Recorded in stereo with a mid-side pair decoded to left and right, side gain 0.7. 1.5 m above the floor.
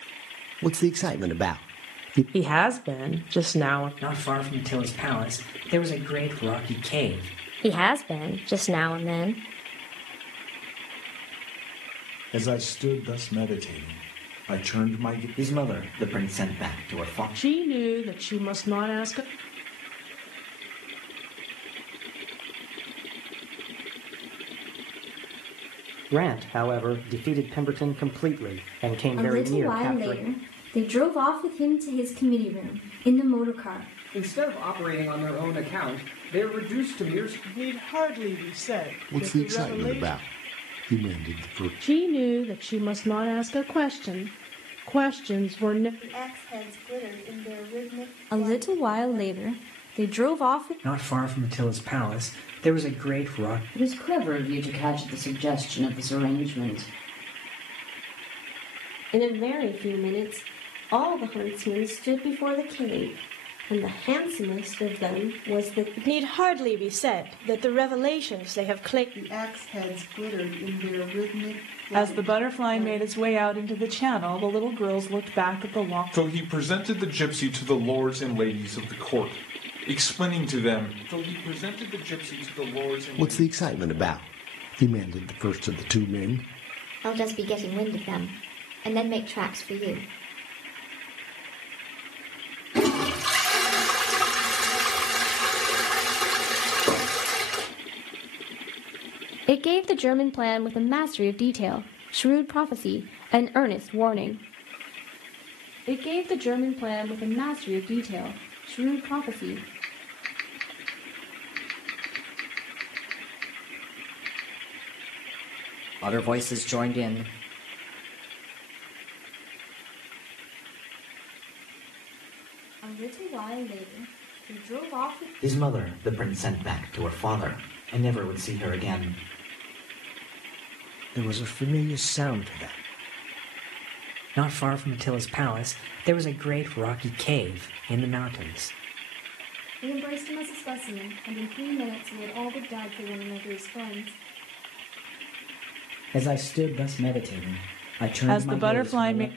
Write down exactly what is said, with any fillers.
What's the excitement about? He, he has been, just now. Not far from Attila's palace, there was a great rocky cave. He has been, just now and then. As I stood thus meditating, I turned my... His mother, the prince sent back to her father. She knew that she must not ask a... Grant, however, defeated Pemberton completely and came a very near capturing... A little while later, they drove off with him to his committee room, in the motor car. Instead of operating on their own account, they were reduced to mere... Need hardly be said. What's the excitement revelation... about? Demanded the prince. She knew that she must not ask a question. Questions were... Ne- the axe heads glittered in their rhythmic... A little while later, they drove off... With... Not far from Attila's palace, there was a great rock... It was clever of you to catch at the suggestion of this arrangement. In a very few minutes, all the huntsmen stood before the cave, and the handsomest of them was the... It need hardly be said that the revelations they have claimed... The axe heads glittered in their rhythmic... As the butterfly made its way out into the channel, the little girls looked back at the long... So he presented the gypsy to the lords and ladies of the court, explaining to them... So he presented the gypsy to the lords and... What's the excitement about? Demanded the first of the two men. I'll just be getting wind of them, and then make tracks for you. It gave the German plan with a mastery of detail, shrewd prophecy, and earnest warning. It gave the German plan with a mastery of detail, shrewd prophecy. Other voices joined in. A little while later, they drove off with... His mother, the prince sent back to her father, and never would see her again. There was a familiar sound to that. Not far from Attila's palace, there was a great rocky cave in the mountains. They embraced him as a specimen, and in three minutes they had all but died for one another as friends. As I stood thus meditating, I turned as my the butterfly gaze...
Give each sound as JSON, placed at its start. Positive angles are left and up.
{"t": 0.6, "sound": "a man speaking", "azimuth_deg": -35, "distance_m": 0.6}
{"t": 2.3, "sound": "a woman speaking", "azimuth_deg": -15, "distance_m": 1.0}
{"t": 4.0, "sound": "a man speaking", "azimuth_deg": 40, "distance_m": 2.5}
{"t": 7.6, "sound": "a woman speaking", "azimuth_deg": 0, "distance_m": 0.6}
{"t": 12.3, "sound": "a man speaking", "azimuth_deg": 70, "distance_m": 1.4}
{"t": 15.4, "sound": "a man speaking", "azimuth_deg": -15, "distance_m": 2.5}
{"t": 17.4, "sound": "a woman speaking", "azimuth_deg": 55, "distance_m": 0.8}
{"t": 26.1, "sound": "a man speaking", "azimuth_deg": -45, "distance_m": 0.8}
{"t": 29.2, "sound": "a woman speaking", "azimuth_deg": 35, "distance_m": 3.0}
{"t": 34.1, "sound": "a man speaking", "azimuth_deg": 40, "distance_m": 3.0}
{"t": 37.5, "sound": "a woman speaking", "azimuth_deg": 50, "distance_m": 1.4}
{"t": 39.1, "sound": "a man speaking", "azimuth_deg": -40, "distance_m": 0.8}
{"t": 41.8, "sound": "a woman speaking", "azimuth_deg": 0, "distance_m": 0.5}
{"t": 46.0, "sound": "a woman speaking", "azimuth_deg": 15, "distance_m": 4.0}
{"t": 48.3, "sound": "a woman speaking", "azimuth_deg": 15, "distance_m": 0.9}
{"t": 50.8, "sound": "a man speaking", "azimuth_deg": -10, "distance_m": 1.8}
{"t": 53.8, "sound": "a woman speaking", "azimuth_deg": 20, "distance_m": 2.0}
{"t": 59.1, "sound": "a woman speaking", "azimuth_deg": 70, "distance_m": 2.0}
{"t": 66.0, "sound": "a woman speaking", "azimuth_deg": -60, "distance_m": 0.7}
{"t": 69.2, "sound": "a woman speaking", "azimuth_deg": 40, "distance_m": 3.0}
{"t": 71.9, "sound": "a woman speaking", "azimuth_deg": -25, "distance_m": 1.5}
{"t": 76.1, "sound": "a man speaking", "azimuth_deg": 20, "distance_m": 1.9}
{"t": 81.1, "sound": "a man speaking", "azimuth_deg": 45, "distance_m": 2.0}
{"t": 83.2, "sound": "a man speaking", "azimuth_deg": 45, "distance_m": 0.8}
{"t": 87.0, "sound": "a woman speaking", "azimuth_deg": -40, "distance_m": 1.4}
{"t": 92.8, "sound": "a toilet flushing", "azimuth_deg": 0, "distance_m": 3.0}
{"t": 99.5, "sound": "a woman speaking", "azimuth_deg": 60, "distance_m": 0.6}
{"t": 105.9, "sound": "a woman speaking", "azimuth_deg": 35, "distance_m": 2.5}
{"t": 109.8, "sound": "typing on a keyboard", "azimuth_deg": 15, "distance_m": 1.6}
{"t": 116.0, "sound": "a man speaking", "azimuth_deg": 25, "distance_m": 1.2}
{"t": 122.8, "sound": "a woman speaking", "azimuth_deg": 40, "distance_m": 3.0}
{"t": 125.4, "sound": "a man speaking", "azimuth_deg": 20, "distance_m": 4.0}
{"t": 131.2, "sound": "a man speaking", "azimuth_deg": 0, "distance_m": 0.8}
{"t": 134.4, "sound": "a man speaking", "azimuth_deg": -60, "distance_m": 0.8}
{"t": 139.8, "sound": "a woman speaking", "azimuth_deg": 10, "distance_m": 2.5}
{"t": 146.1, "sound": "a man speaking", "azimuth_deg": 40, "distance_m": 1.1}
{"t": 148.3, "sound": "a woman speaking", "azimuth_deg": -25, "distance_m": 0.5}